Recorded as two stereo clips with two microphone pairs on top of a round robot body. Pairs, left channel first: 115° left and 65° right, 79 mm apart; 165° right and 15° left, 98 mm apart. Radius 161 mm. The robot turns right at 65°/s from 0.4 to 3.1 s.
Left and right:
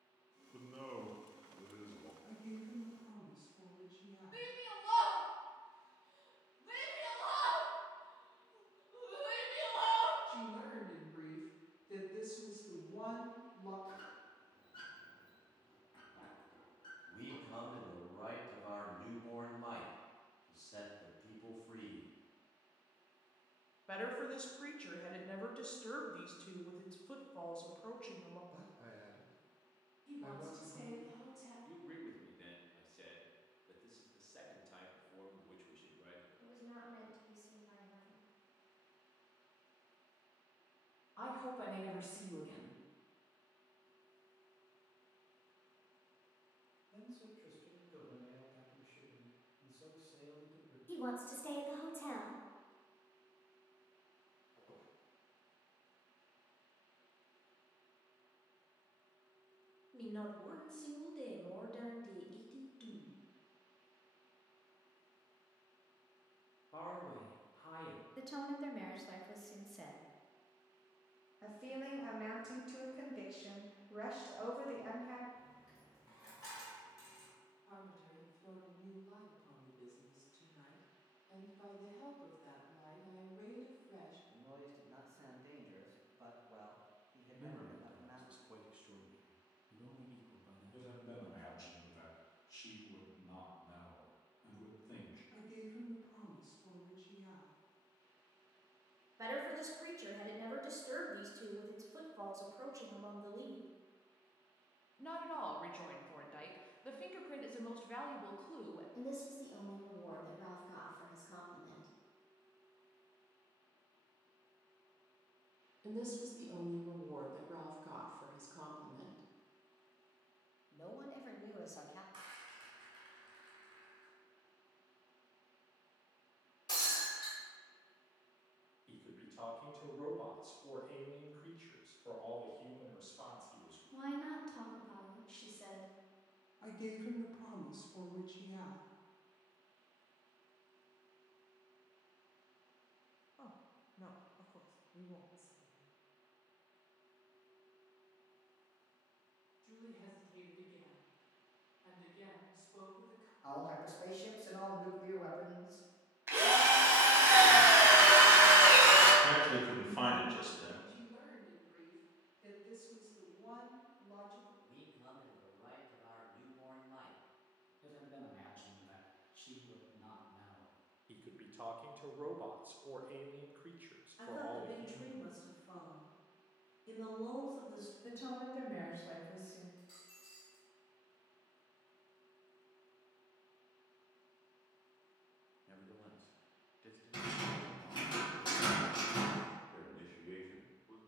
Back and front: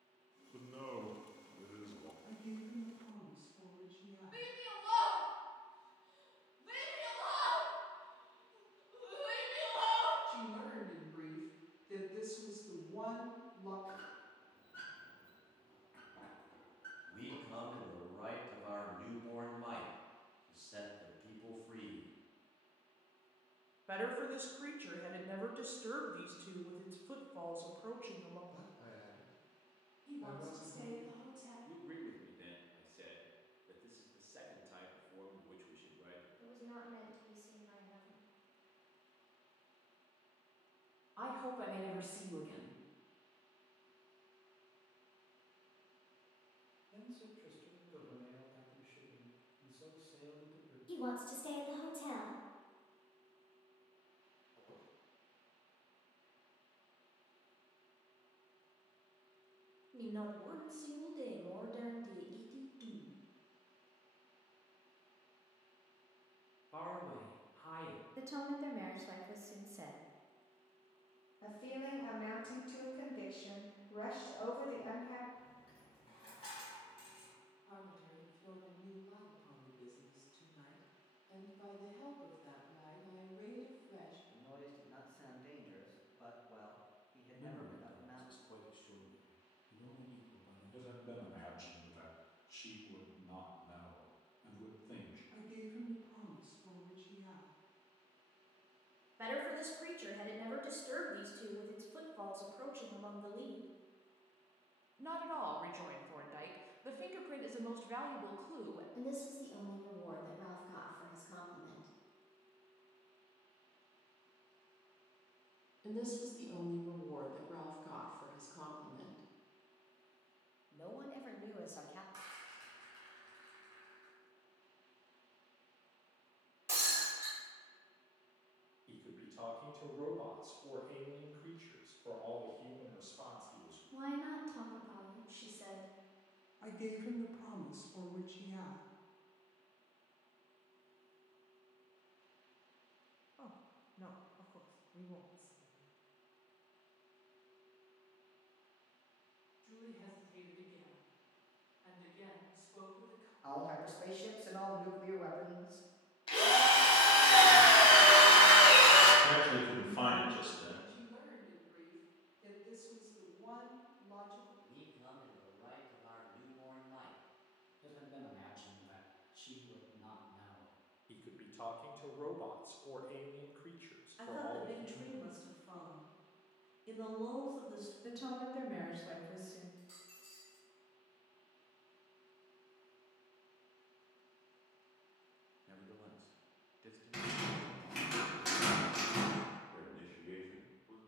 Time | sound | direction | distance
0.5 | a man speaking | straight ahead | 0.5 m
2.2 | a woman speaking | 35° left | 1.6 m
4.3 | a shout | 85° left | 1.6 m
10.3 | a woman speaking | 110° left | 1.9 m
13.8 | a squeak | 120° left | 1.1 m
17.1 | a man speaking | 95° left | 1.3 m
23.9 | a woman speaking | 45° left | 0.8 m
28.5 | a man speaking | 125° right | 0.7 m
30.1 | a woman speaking | 30° left | 1.3 m
31.6 | a man speaking | 40° left | 0.9 m
36.4 | a woman speaking | 65° left | 1.5 m
41.2 | a woman speaking | 70° left | 1.3 m
46.9 | a man speaking | 90° left | 1.8 m
50.9 | a woman speaking | 175° left | 0.8 m
54.5 | a squeak | 140° left | 1.6 m
59.9 | a woman speaking | 35° left | 0.9 m
66.7 | a man speaking | 120° left | 1.0 m
68.2 | a woman speaking | 30° left | 0.7 m
71.4 | a woman speaking | 145° right | 0.8 m
75.3 | a dropped coin | 165° left | 1.4 m
77.7 | a woman speaking | 150° left | 1.6 m
84.3 | a man speaking | 80° right | 0.9 m
87.3 | a man speaking | 140° right | 0.9 m
90.7 | a man speaking | 140° left | 1.7 m
95.3 | a woman speaking | 85° left | 1.7 m
99.2 | a woman speaking | 35° right | 0.8 m
105.0 | a woman speaking | 50° left | 0.7 m
109.0 | a woman speaking | 135° left | 0.8 m
115.8 | a woman speaking | 80° right | 0.7 m
120.7 | a woman speaking | 125° left | 0.7 m
122.1 | a rattle | 40° right | 1.0 m
126.7 | breaking glass | 80° left | 1.4 m
128.9 | a man speaking | 35° left | 1.6 m
133.9 | a woman speaking | 40° left | 1.1 m
136.6 | a woman speaking | 130° left | 0.9 m
143.4 | a woman speaking | 115° left | 0.6 m
149.6 | a woman speaking | 120° left | 1.8 m
153.4 | a man speaking | 110° left | 1.3 m
156.3 | a drill | 130° right | 0.6 m
159.2 | a man speaking | 165° right | 1.3 m
160.9 | a woman speaking | 55° left | 1.8 m
164.6 | a man speaking | 25° left | 1.5 m
167.8 | a man speaking | straight behind | 1.5 m
171.1 | a man speaking | 100° right | 0.6 m
174.2 | a woman speaking | 90° left | 1.4 m
178.0 | a woman speaking | 90° left | 1.3 m
179.8 | a dropped coin | 120° left | 1.9 m
185.7 | a man speaking | 60° left | 0.7 m
187.1 | a rattle | 105° left | 1.2 m
189.7 | a man speaking | 125° left | 1.9 m